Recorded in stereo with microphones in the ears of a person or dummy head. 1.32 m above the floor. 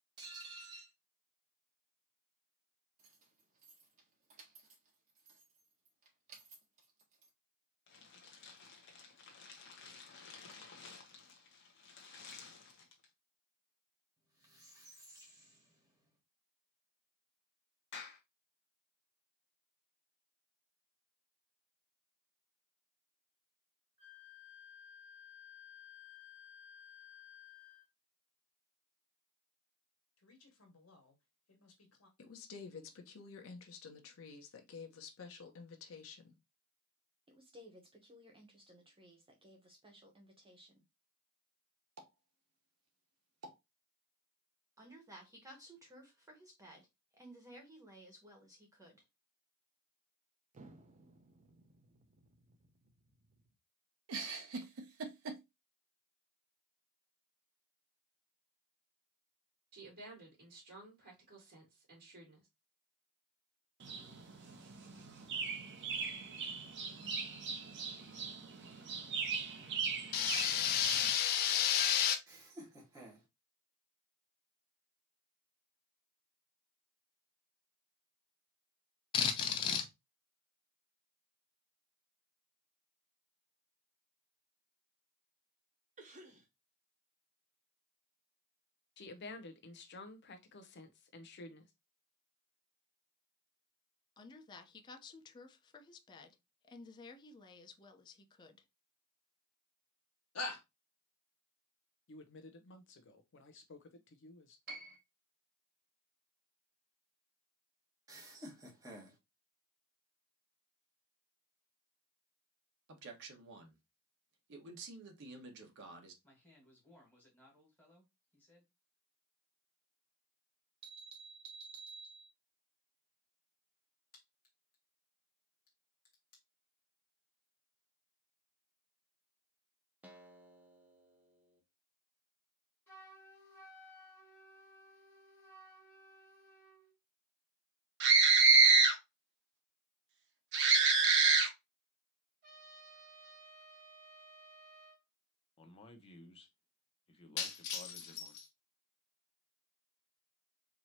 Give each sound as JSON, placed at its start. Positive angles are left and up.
{"t": 0.2, "sound": "dishes clattering", "side_deg": -20, "distance_m": 1.9}
{"t": 3.0, "sound": "keys jangling", "side_deg": -35, "distance_m": 1.7}
{"t": 7.9, "sound": "crumpling", "side_deg": 55, "distance_m": 0.9}
{"t": 14.2, "sound": "a squeak", "side_deg": -20, "distance_m": 1.3}
{"t": 17.9, "sound": "a clap", "side_deg": 50, "distance_m": 0.9}
{"t": 24.0, "sound": "a flute", "side_deg": 0, "distance_m": 1.9}
{"t": 30.2, "sound": "a man speaking", "side_deg": 80, "distance_m": 1.7}
{"t": 32.2, "sound": "a woman speaking", "side_deg": 70, "distance_m": 1.0}
{"t": 37.3, "sound": "a woman speaking", "side_deg": -30, "distance_m": 1.1}
{"t": 42.0, "sound": "a pop", "side_deg": -75, "distance_m": 1.2}
{"t": 44.8, "sound": "a woman speaking", "side_deg": -20, "distance_m": 1.2}
{"t": 50.5, "sound": "an explosion", "side_deg": -40, "distance_m": 0.6}
{"t": 54.1, "sound": "a giggle", "side_deg": -80, "distance_m": 0.8}
{"t": 59.7, "sound": "a woman speaking", "side_deg": -45, "distance_m": 2.5}
{"t": 63.8, "sound": "a bird", "side_deg": -55, "distance_m": 0.8}
{"t": 70.1, "sound": "hammering", "side_deg": 55, "distance_m": 0.7}
{"t": 72.3, "sound": "laughter", "side_deg": -15, "distance_m": 1.9}
{"t": 79.1, "sound": "a drill", "side_deg": 35, "distance_m": 0.8}
{"t": 86.0, "sound": "a cough", "side_deg": -40, "distance_m": 1.1}
{"t": 89.0, "sound": "a woman speaking", "side_deg": 50, "distance_m": 0.8}
{"t": 94.2, "sound": "a woman speaking", "side_deg": 30, "distance_m": 0.8}
{"t": 100.3, "sound": "a shout", "side_deg": 70, "distance_m": 1.2}
{"t": 102.1, "sound": "a man speaking", "side_deg": 55, "distance_m": 0.8}
{"t": 104.7, "sound": "a piano", "side_deg": -55, "distance_m": 2.5}
{"t": 108.1, "sound": "laughter", "side_deg": -15, "distance_m": 1.6}
{"t": 112.9, "sound": "a man speaking", "side_deg": -60, "distance_m": 1.4}
{"t": 116.2, "sound": "a man speaking", "side_deg": 5, "distance_m": 1.7}
{"t": 120.8, "sound": "a bell", "side_deg": -25, "distance_m": 1.8}
{"t": 124.1, "sound": "a crack", "side_deg": 45, "distance_m": 1.2}
{"t": 130.0, "sound": "a guitar", "side_deg": 0, "distance_m": 0.8}
{"t": 132.9, "sound": "a flute", "side_deg": 10, "distance_m": 1.6}
{"t": 138.0, "sound": "a scream", "side_deg": -60, "distance_m": 1.4}
{"t": 142.4, "sound": "a trumpet", "side_deg": -45, "distance_m": 1.7}
{"t": 145.6, "sound": "a man speaking", "side_deg": 30, "distance_m": 0.8}
{"t": 147.4, "sound": "breaking glass", "side_deg": 65, "distance_m": 1.0}